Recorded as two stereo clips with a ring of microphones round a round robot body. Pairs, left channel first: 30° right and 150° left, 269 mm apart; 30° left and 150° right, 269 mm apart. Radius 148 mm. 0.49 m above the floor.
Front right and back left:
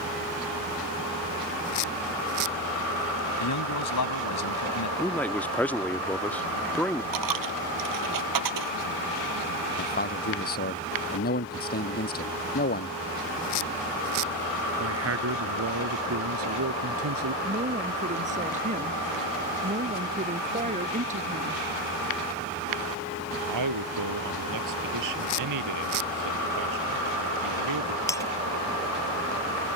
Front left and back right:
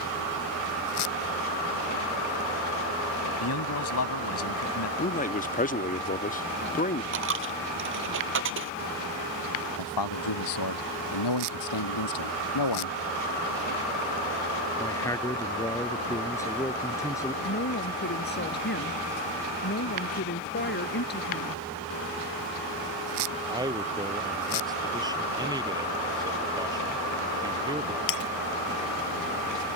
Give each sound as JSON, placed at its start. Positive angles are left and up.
{"t": 3.4, "sound": "a man speaking", "azimuth_deg": -5}
{"t": 5.0, "sound": "a man speaking", "azimuth_deg": 50}
{"t": 7.1, "sound": "a dropped coin", "azimuth_deg": 165}
{"t": 9.8, "sound": "a man speaking", "azimuth_deg": 30}
{"t": 14.8, "sound": "a man speaking", "azimuth_deg": 110}
{"t": 17.4, "sound": "a woman speaking", "azimuth_deg": 85}
{"t": 23.5, "sound": "a man speaking", "azimuth_deg": 135}
{"t": 28.1, "sound": "breaking glass", "azimuth_deg": 50}